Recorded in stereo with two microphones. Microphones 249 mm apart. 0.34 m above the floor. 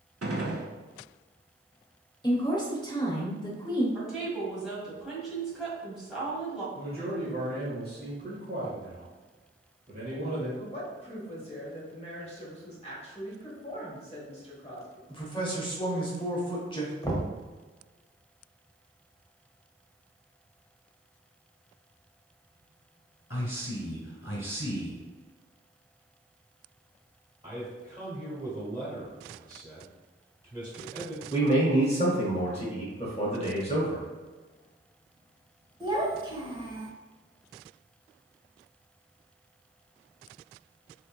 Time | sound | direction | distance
0.2 | a gunshot | 65° right (ahead or behind) | 0.6 m
2.2 | a woman speaking | 20° left (ahead or behind) | 0.9 m
4.0 | a woman speaking | centre (ahead or behind) | 1.6 m
6.8 | a man speaking | 40° right (ahead or behind) | 1.2 m
10.6 | a woman speaking | 25° left (ahead or behind) | 1.4 m
15.1 | a man speaking | 20° left (ahead or behind) | 0.9 m
17.0 | knocking | 15° left (ahead or behind) | 0.8 m
23.3 | a man speaking | 55° left (ahead or behind) | 1.7 m
27.4 | a man speaking | 20° right (ahead or behind) | 1.5 m
31.3 | a man speaking | 25° left (ahead or behind) | 1.1 m
35.8 | a child speaking | 20° right (ahead or behind) | 1.0 m